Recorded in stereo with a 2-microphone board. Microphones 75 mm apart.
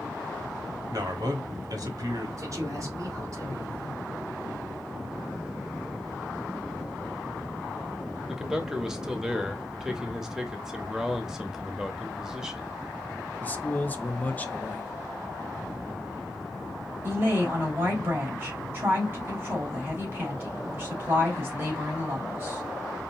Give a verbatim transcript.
Narva has appeared. Did you ask me? I'll tell you. The conductor was still there, taking his tickets and growling something about imposition. The schools were much alike. He lay on a wide branch, trying to control the heavy panting which supplied his laboring lungs.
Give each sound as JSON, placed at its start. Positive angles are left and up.
{"t": 0.9, "sound": "a man speaking", "side_deg": -55, "distance_m": 1.4}
{"t": 2.4, "sound": "a man speaking", "side_deg": -40, "distance_m": 2.5}
{"t": 8.3, "sound": "a man speaking", "side_deg": -5, "distance_m": 1.0}
{"t": 13.4, "sound": "a man speaking", "side_deg": 20, "distance_m": 0.7}
{"t": 17.0, "sound": "a woman speaking", "side_deg": -30, "distance_m": 3.0}